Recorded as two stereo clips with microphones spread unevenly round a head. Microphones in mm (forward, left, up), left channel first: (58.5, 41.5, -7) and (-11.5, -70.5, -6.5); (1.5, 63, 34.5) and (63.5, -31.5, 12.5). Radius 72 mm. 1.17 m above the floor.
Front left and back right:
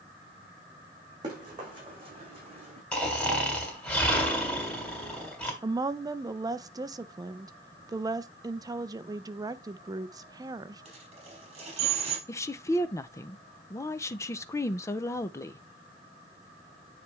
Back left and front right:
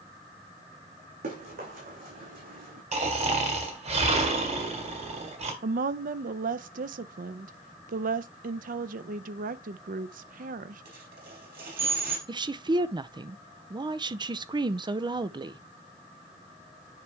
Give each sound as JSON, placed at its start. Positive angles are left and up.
{"t": 1.2, "sound": "running footsteps", "azimuth_deg": -60, "distance_m": 5.0}
{"t": 2.9, "sound": "snoring", "azimuth_deg": -25, "distance_m": 2.5}
{"t": 5.6, "sound": "a woman speaking", "azimuth_deg": -55, "distance_m": 0.6}
{"t": 10.8, "sound": "a dropped coin", "azimuth_deg": -80, "distance_m": 4.0}
{"t": 12.3, "sound": "a woman speaking", "azimuth_deg": -10, "distance_m": 0.6}